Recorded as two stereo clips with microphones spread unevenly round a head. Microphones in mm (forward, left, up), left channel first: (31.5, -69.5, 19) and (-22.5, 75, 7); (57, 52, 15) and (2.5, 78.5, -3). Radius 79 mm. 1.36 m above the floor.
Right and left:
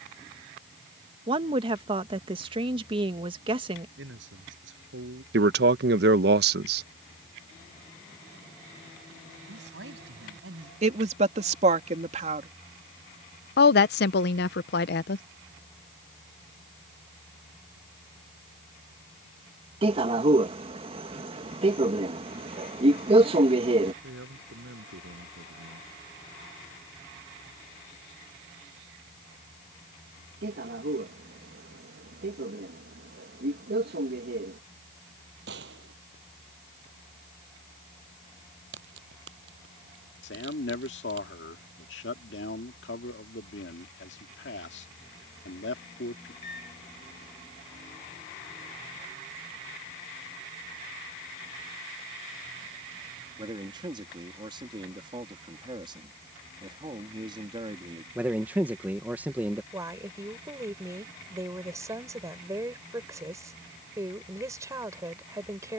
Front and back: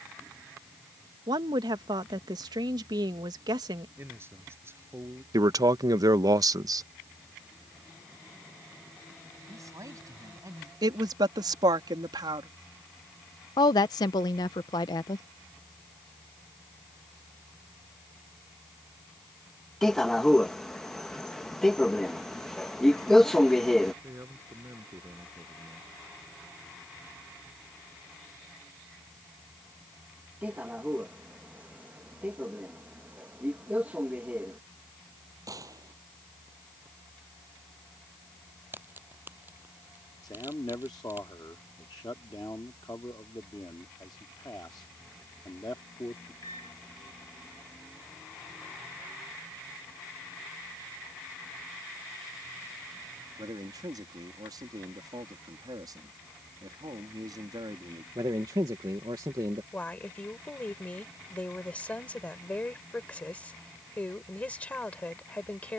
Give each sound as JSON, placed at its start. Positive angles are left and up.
{"t": 1.3, "sound": "a woman speaking", "azimuth_deg": 170}
{"t": 4.0, "sound": "a man speaking", "azimuth_deg": 105}
{"t": 5.3, "sound": "a man speaking", "azimuth_deg": 135}
{"t": 9.5, "sound": "a man speaking", "azimuth_deg": 125}
{"t": 10.8, "sound": "a woman speaking", "azimuth_deg": 160}
{"t": 13.6, "sound": "a woman speaking", "azimuth_deg": -45}
{"t": 19.8, "sound": "a man speaking", "azimuth_deg": 55}
{"t": 24.0, "sound": "a man speaking", "azimuth_deg": 115}
{"t": 30.4, "sound": "a man speaking", "azimuth_deg": 90}
{"t": 35.5, "sound": "a gunshot", "azimuth_deg": 130}
{"t": 38.7, "sound": "a crack", "azimuth_deg": 100}
{"t": 40.2, "sound": "a man speaking", "azimuth_deg": -85}
{"t": 46.4, "sound": "a microwave", "azimuth_deg": -20}
{"t": 53.4, "sound": "a man speaking", "azimuth_deg": 170}
{"t": 58.1, "sound": "a man speaking", "azimuth_deg": -170}
{"t": 59.7, "sound": "a woman speaking", "azimuth_deg": 40}